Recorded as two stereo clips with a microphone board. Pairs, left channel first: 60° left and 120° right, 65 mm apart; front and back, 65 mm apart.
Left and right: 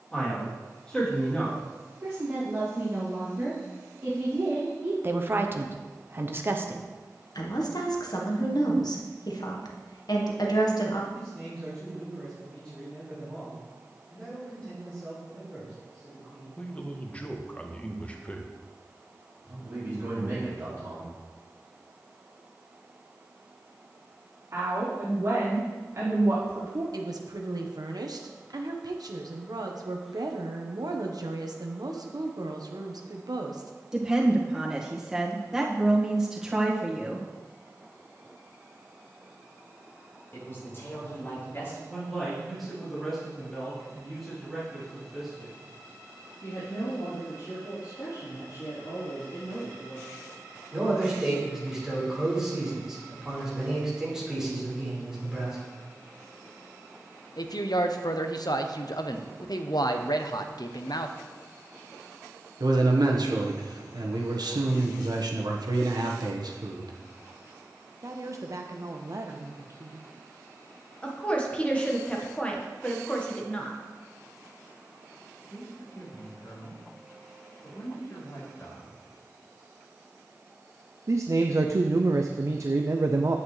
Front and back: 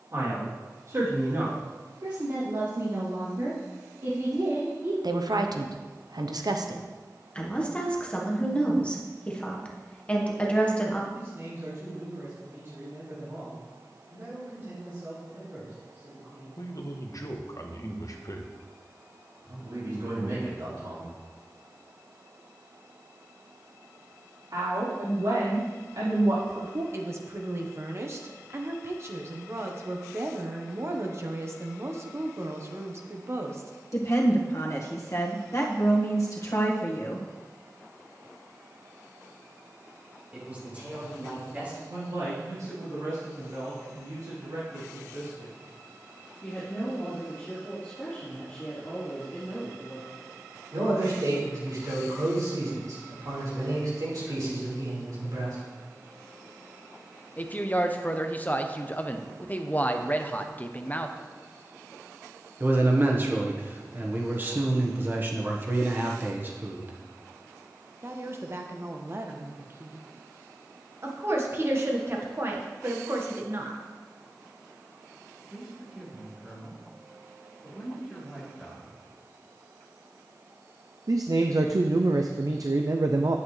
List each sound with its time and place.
0.1 s a man speaking: 140° left, 3 m
2.0 s a woman speaking: 175° right, 2.5 m
5.0 s a woman speaking: 175° right, 0.9 m
7.3 s a woman speaking: 75° left, 1.4 m
11.1 s a man speaking: 135° left, 4 m
16.6 s a man speaking: 5° right, 1.1 m
19.4 s a man speaking: 175° right, 3.5 m
24.5 s a woman speaking: 165° right, 4 m
26.9 s a woman speaking: 130° right, 1.1 m
33.9 s a woman speaking: 35° right, 1.7 m
40.3 s a man speaking: 115° left, 4.5 m
41.9 s a man speaking: 150° left, 3.5 m
46.4 s a woman speaking: 70° left, 3.5 m
50.7 s a man speaking: 160° left, 4.5 m
57.4 s a man speaking: 65° left, 0.7 m
62.6 s a man speaking: 120° right, 1.3 m
68.0 s a woman speaking: 135° right, 0.9 m
71.0 s a woman speaking: 135° left, 1.4 m
75.5 s a man speaking: 100° left, 3.5 m
81.1 s a man speaking: 160° right, 0.5 m